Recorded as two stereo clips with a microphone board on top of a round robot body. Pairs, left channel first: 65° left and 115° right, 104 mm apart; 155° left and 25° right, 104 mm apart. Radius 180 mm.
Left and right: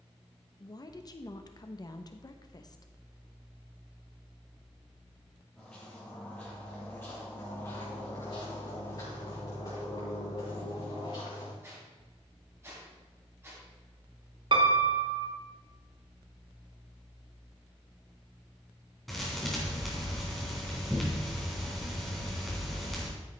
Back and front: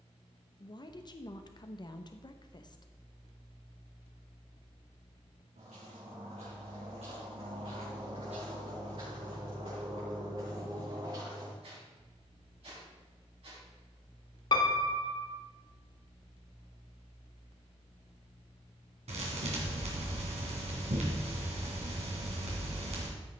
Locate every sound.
0.6 s a woman speaking: 115° left, 0.9 m
5.6 s footsteps: 15° right, 3.5 m; by 11.5 s 30° left, 4.5 m
11.6 s a whoosh: 45° right, 4.5 m
14.5 s a piano: 155° right, 1.3 m
19.1 s a thud: 20° right, 2.5 m